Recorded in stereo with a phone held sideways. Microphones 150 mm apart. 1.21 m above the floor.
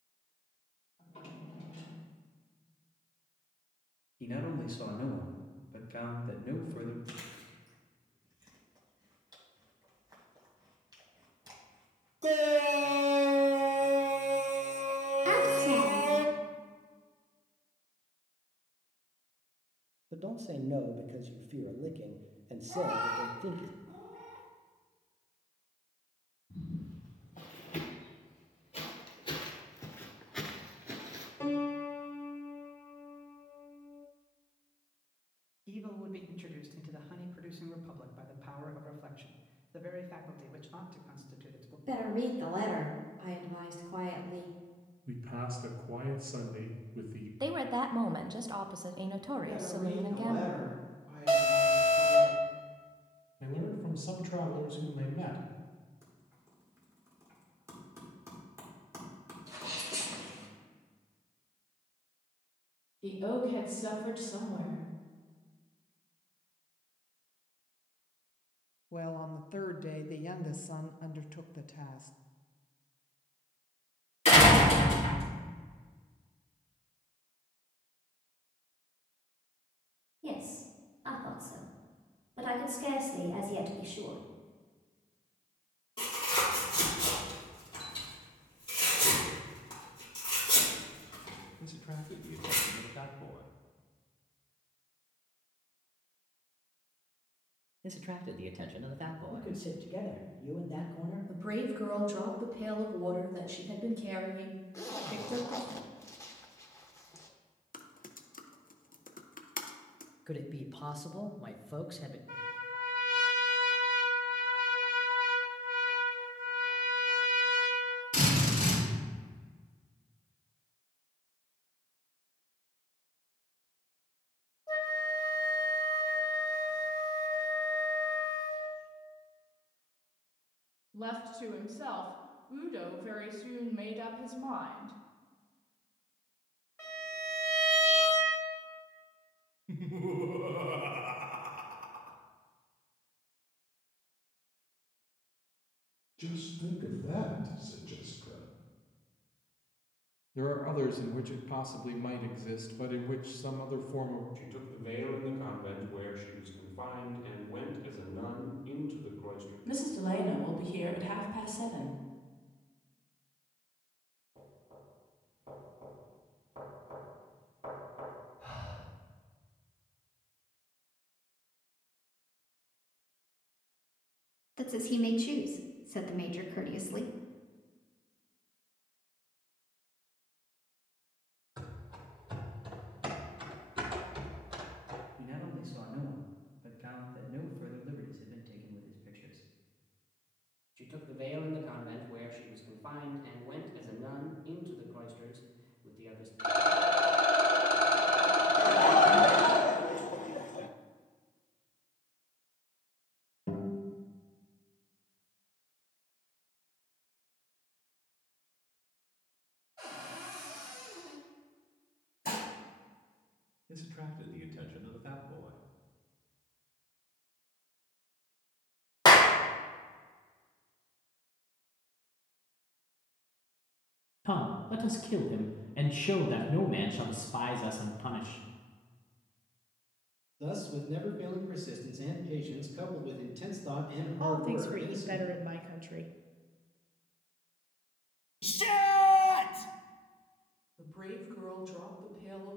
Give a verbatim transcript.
He not only saw no one, but found that no further... But don't say no because you fear a licking, and say that they think it. Evil would be introduced into the honey-producing republic by the power of reflection, the very faculty which ought to constitute its... Better read the letter, I advised quietly. We passed a quiet Sunday with the... They were at that moment just opposite a notorious saloon and gambler. I learned from some travelers whom they met. The oak had suffered somewhere. Well, on the third day, the youngest son undertook the task. Yes, I thought so, but I could scarcely as yet be sure. What's attracted you to that boy? This attracted the attention of the fat boy. We could sit together, you in that corner. The brave girl dropped the pail of water that she had been carrying, picked up the... Could it be possible my folks had been... Left to himself, Udo very soon made up his mind. Just think of that, said Jessica. There are others in which it possibly might exist, but in which some other form of... She took the veil in the convent where she was confined and went as a nun into the cloister. Missus Delano will be here at half past seven. That's as he may choose, said the Major courteously. He not only saw no one, but found that no further liberties had been taken with his pictures. She took the veil in the convent where she was confined and went as a nun into the cloisters with the others. This attracted the attention of the fat boy. Come, let us kill him, and show that no man shall despise us and punish. Thus, with never-failing persistence and patience, coupled with intense thought and hard work... All things were even better in my country. Shit! The brave girl dropped the pail of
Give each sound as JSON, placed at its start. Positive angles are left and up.
{"t": 1.0, "sound": "a drawer", "side_deg": 45, "distance_m": 2.0}
{"t": 4.2, "sound": "a man speaking", "side_deg": 70, "distance_m": 1.2}
{"t": 7.0, "sound": "chewing", "side_deg": -30, "distance_m": 1.7}
{"t": 12.2, "sound": "a shout", "side_deg": -55, "distance_m": 0.8}
{"t": 15.2, "sound": "a child speaking", "side_deg": -55, "distance_m": 0.9}
{"t": 20.1, "sound": "a man speaking", "side_deg": -50, "distance_m": 0.6}
{"t": 22.7, "sound": "a cat meowing", "side_deg": -50, "distance_m": 1.0}
{"t": 26.5, "sound": "footsteps", "side_deg": 70, "distance_m": 3.0}
{"t": 31.4, "sound": "a piano", "side_deg": 15, "distance_m": 0.7}
{"t": 35.7, "sound": "a man speaking", "side_deg": -10, "distance_m": 1.2}
{"t": 41.9, "sound": "a woman speaking", "side_deg": -60, "distance_m": 1.6}
{"t": 45.1, "sound": "a man speaking", "side_deg": -85, "distance_m": 1.0}
{"t": 47.4, "sound": "a woman speaking", "side_deg": -30, "distance_m": 0.5}
{"t": 49.5, "sound": "a woman speaking", "side_deg": -10, "distance_m": 2.5}
{"t": 51.3, "sound": "an alarm", "side_deg": -45, "distance_m": 2.5}
{"t": 53.4, "sound": "a man speaking", "side_deg": 80, "distance_m": 2.0}
{"t": 56.0, "sound": "typing on a keyboard", "side_deg": -20, "distance_m": 1.8}
{"t": 59.5, "sound": "a sneeze", "side_deg": -25, "distance_m": 2.5}
{"t": 63.0, "sound": "a woman speaking", "side_deg": 40, "distance_m": 3.5}
{"t": 68.9, "sound": "a woman speaking", "side_deg": 65, "distance_m": 0.5}
{"t": 74.2, "sound": "a door slam", "side_deg": 50, "distance_m": 3.0}
{"t": 80.2, "sound": "a woman speaking", "side_deg": -45, "distance_m": 2.5}
{"t": 86.0, "sound": "tearing paper", "side_deg": 35, "distance_m": 2.5}
{"t": 91.6, "sound": "a man speaking", "side_deg": 35, "distance_m": 1.0}
{"t": 97.8, "sound": "a man speaking", "side_deg": -55, "distance_m": 0.7}
{"t": 99.3, "sound": "a man speaking", "side_deg": 35, "distance_m": 2.0}
{"t": 101.3, "sound": "a woman speaking", "side_deg": -20, "distance_m": 1.9}
{"t": 104.7, "sound": "a zipper", "side_deg": 20, "distance_m": 0.7}
{"t": 107.7, "sound": "typing on a keyboard", "side_deg": 70, "distance_m": 0.5}
{"t": 110.3, "sound": "a man speaking", "side_deg": 0, "distance_m": 0.8}
{"t": 112.3, "sound": "a trumpet", "side_deg": -75, "distance_m": 1.2}
{"t": 118.1, "sound": "a drill", "side_deg": 60, "distance_m": 3.0}
{"t": 124.7, "sound": "a flute", "side_deg": 30, "distance_m": 0.6}
{"t": 130.9, "sound": "a woman speaking", "side_deg": -25, "distance_m": 1.3}
{"t": 136.8, "sound": "a violin", "side_deg": 15, "distance_m": 3.0}
{"t": 139.7, "sound": "laughter", "side_deg": -75, "distance_m": 1.1}
{"t": 146.2, "sound": "a man speaking", "side_deg": 45, "distance_m": 1.8}
{"t": 150.3, "sound": "a man speaking", "side_deg": 70, "distance_m": 1.0}
{"t": 154.3, "sound": "a man speaking", "side_deg": 45, "distance_m": 2.5}
{"t": 159.7, "sound": "a woman speaking", "side_deg": 70, "distance_m": 2.0}
{"t": 164.3, "sound": "knocking", "side_deg": -50, "distance_m": 2.5}
{"t": 168.4, "sound": "breathing", "side_deg": 10, "distance_m": 2.5}
{"t": 174.6, "sound": "a woman speaking", "side_deg": 70, "distance_m": 1.0}
{"t": 181.6, "sound": "running footsteps", "side_deg": -25, "distance_m": 1.6}
{"t": 185.2, "sound": "a man speaking", "side_deg": -75, "distance_m": 1.2}
{"t": 190.8, "sound": "a man speaking", "side_deg": -30, "distance_m": 2.0}
{"t": 196.4, "sound": "a rattle", "side_deg": -70, "distance_m": 1.8}
{"t": 198.6, "sound": "laughter", "side_deg": 60, "distance_m": 0.5}
{"t": 203.5, "sound": "a guitar", "side_deg": 60, "distance_m": 2.0}
{"t": 209.8, "sound": "a cupboard door", "side_deg": -30, "distance_m": 2.5}
{"t": 212.2, "sound": "dishes clattering", "side_deg": 80, "distance_m": 1.8}
{"t": 213.7, "sound": "a man speaking", "side_deg": -65, "distance_m": 1.1}
{"t": 219.1, "sound": "a clap", "side_deg": 30, "distance_m": 0.8}
{"t": 224.2, "sound": "a man speaking", "side_deg": 60, "distance_m": 0.7}
{"t": 230.4, "sound": "a man speaking", "side_deg": -45, "distance_m": 1.8}
{"t": 234.2, "sound": "a woman speaking", "side_deg": -70, "distance_m": 0.7}
{"t": 238.4, "sound": "a shout", "side_deg": 40, "distance_m": 0.6}
{"t": 240.8, "sound": "a woman speaking", "side_deg": -5, "distance_m": 2.5}